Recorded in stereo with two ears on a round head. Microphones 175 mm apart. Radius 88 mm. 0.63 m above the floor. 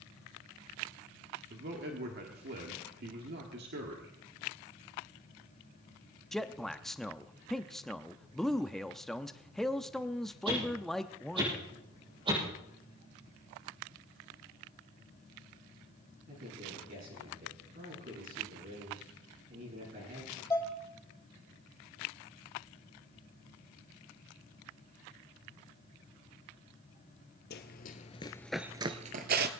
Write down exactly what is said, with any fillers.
Though Edward had fled, he was not discouraged. Jet black snow, pink snow, blue hailstones, hailstones flavored like orange. I think they were guessing that they probably couldn't see the rays, and even if they had.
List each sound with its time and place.
1.5 s a man speaking: 55° right (ahead or behind), 1.5 m
6.3 s a man speaking: centre (ahead or behind), 0.6 m
10.4 s a whoosh: 25° right (ahead or behind), 6.5 m
16.3 s a man speaking: 45° right (ahead or behind), 7.5 m
20.5 s dishes clattering: 15° left (ahead or behind), 2.5 m
27.5 s running footsteps: 55° left (ahead or behind), 1.0 m; by 29.5 s 55° right (ahead or behind), 1.0 m